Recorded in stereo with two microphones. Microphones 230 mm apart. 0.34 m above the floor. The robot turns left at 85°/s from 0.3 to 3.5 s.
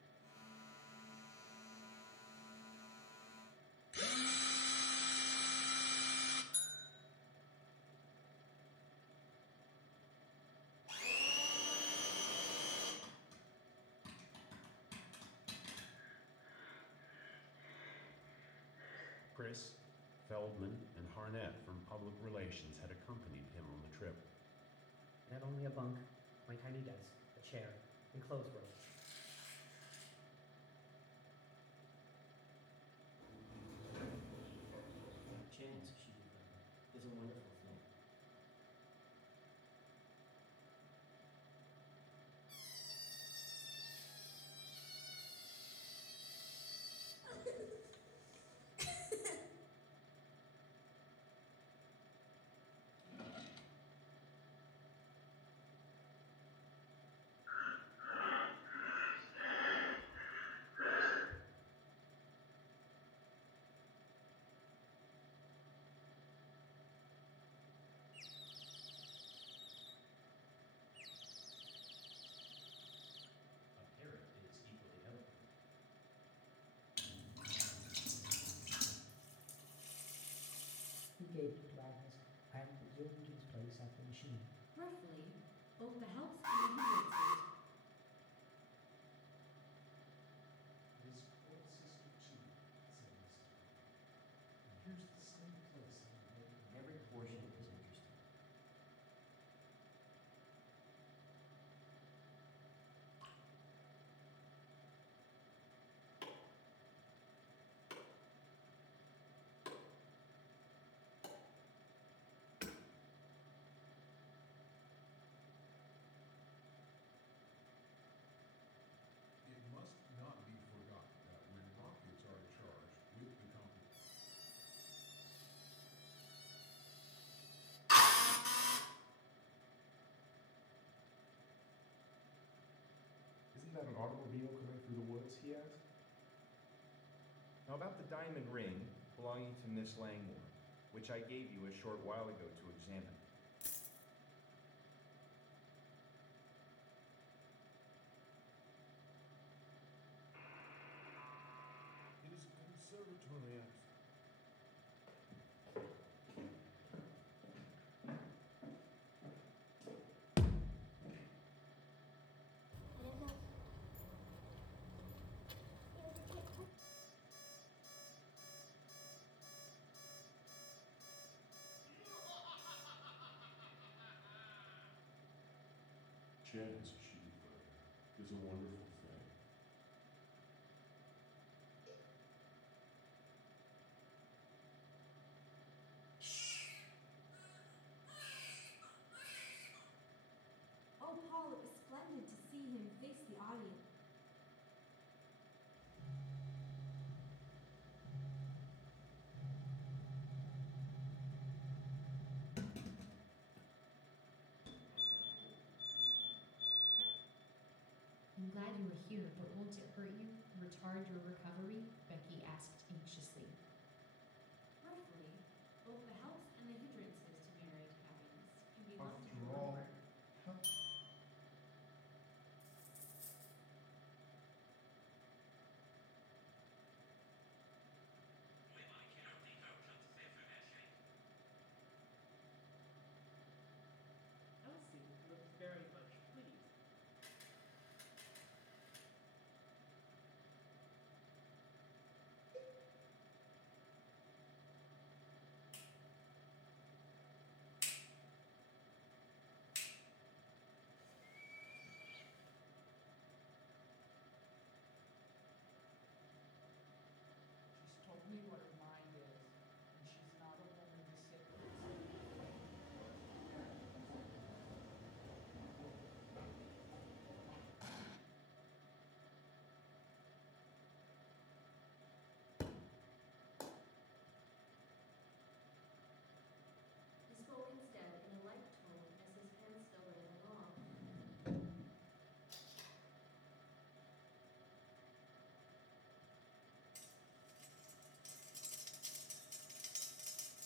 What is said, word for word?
Chris, Feldman, and Harnett from Public Relations had accompanied him on the trip. It had only a bunk, my tiny desk, a chair, and clothes robe. Chance, she declared, is a wonderful thing. He gave it to Agnes and resumed his place at the machine. Roughly, both the health and the hindrances. His old sister too, said Mister And here's the same place I made. Every portion is interesting. It must not be forgotten that when rockets are charged with the company. Isn't that an automobile coming through the woods, he asked? How about the diamond ring belonging to Miss Langmore, which I gave you a short while ago to examine? It is a conservatory. Chance, she declared, is a wonderful thing. Oh, Paul, it was splendid to see him face the audience. I'm glad you are here, but won't it hurt you, retard your recovery? Becky asked anxiously. Roughly, both the health and the hindrances to married happiness can be left to your own. Elsie looks very much pleased. She's told me what her mind is, and she's not a woman to sit with. He spoke instead in a light tone as his pen still ran along.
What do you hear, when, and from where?
3.9 s a drill: 50° left (ahead or behind), 0.7 m
6.5 s a bell: 10° left (ahead or behind), 1.0 m
10.9 s a blender: 85° left, 3 m
13.0 s tapping: 15° left (ahead or behind), 4.5 m
15.9 s breathing: 75° left (ahead or behind), 2.5 m
19.4 s a man speaking: 10° left (ahead or behind), 1.1 m
25.3 s a man speaking: 15° right (ahead or behind), 1.0 m
28.6 s a squeak: 30° left (ahead or behind), 3.5 m
33.2 s a sliding door: 60° left (ahead or behind), 3 m
35.5 s a man speaking: 35° left (ahead or behind), 3 m
42.5 s a squeak: 25° left (ahead or behind), 2.0 m
47.2 s a cough: 15° right (ahead or behind), 1.4 m
53.0 s a drawer: 20° left (ahead or behind), 0.7 m
57.5 s breathing: 70° left (ahead or behind), 0.5 m
68.1 s a bird: centre (ahead or behind), 0.6 m
73.8 s a man speaking: 20° right (ahead or behind), 2 m
77.0 s a splash: 45° left (ahead or behind), 1.6 m
79.1 s a running tap: 30° left (ahead or behind), 0.8 m
81.2 s a man speaking: 30° left (ahead or behind), 1.3 m
84.8 s a woman speaking: 70° left (ahead or behind), 3 m
86.4 s an alarm: 15° right (ahead or behind), 1.2 m
91.0 s a man speaking: 55° left (ahead or behind), 2 m
96.7 s a man speaking: 25° right (ahead or behind), 1.8 m
103.2 s dripping: 5° left (ahead or behind), 2.5 m
106.2 s chopping: 65° left (ahead or behind), 2 m
112.6 s hammering: 40° right (ahead or behind), 1.3 m
119.5 s a man speaking: 45° left (ahead or behind), 1.6 m
123.9 s a squeak: 25° left (ahead or behind), 0.5 m
127.9 s a drill: 65° left (ahead or behind), 1.4 m
133.5 s a man speaking: 30° left (ahead or behind), 1.4 m
137.7 s a man speaking: 10° left (ahead or behind), 0.9 m
143.6 s a dropped coin: 50° left (ahead or behind), 0.6 m
150.3 s a buzzer: 10° right (ahead or behind), 1.6 m
152.2 s a man speaking: 30° right (ahead or behind), 0.9 m
155.1 s footsteps: 20° left (ahead or behind), 2 m; by 161.3 s 35° left (ahead or behind), 7 m
160.4 s a thud: 30° left (ahead or behind), 0.5 m
162.7 s a child speaking: 20° right (ahead or behind), 0.5 m
166.8 s an alarm clock: 45° left (ahead or behind), 4 m
171.9 s laughter: 65° left (ahead or behind), 3 m
176.4 s a man speaking: 45° left (ahead or behind), 4.5 m
181.9 s a cowbell: 25° left (ahead or behind), 1.9 m
186.2 s a baby crying: 20° left (ahead or behind), 4 m
191.0 s a woman speaking: 20° left (ahead or behind), 2.5 m
195.8 s a phone buzzing: 65° left (ahead or behind), 5 m
202.6 s a clunk: 30° left (ahead or behind), 0.9 m
204.7 s a fire alarm: 25° right (ahead or behind), 1.9 m
208.4 s a woman speaking: 30° right (ahead or behind), 1.3 m
214.8 s a woman speaking: 15° left (ahead or behind), 4 m
219.0 s a man speaking: 45° left (ahead or behind), 1.8 m
220.6 s a bell: 15° left (ahead or behind), 4 m
222.6 s a dropped coin: 60° left (ahead or behind), 3.5 m
228.7 s whispering: 65° left (ahead or behind), 4 m
234.6 s a woman speaking: 65° left (ahead or behind), 3.5 m
237.2 s a camera shutter: 75° left (ahead or behind), 3 m
242.5 s a cowbell: 35° left (ahead or behind), 4 m
245.7 s a clap: 60° left (ahead or behind), 2.5 m
251.0 s a bird: centre (ahead or behind), 1.4 m
257.7 s a woman speaking: 15° left (ahead or behind), 1.8 m
261.5 s footsteps: 60° left (ahead or behind), 2 m; by 267.7 s 40° left (ahead or behind), 8.5 m
267.8 s an explosion: 15° right (ahead or behind), 0.6 m
272.6 s an explosion: 15° left (ahead or behind), 0.9 m
277.3 s a woman speaking: 70° left (ahead or behind), 3.5 m
280.8 s a sliding door: 5° left (ahead or behind), 0.7 m
282.5 s tape being pulled: 30° left (ahead or behind), 2.5 m
286.9 s cutlery clinking: 35° right (ahead or behind), 0.7 m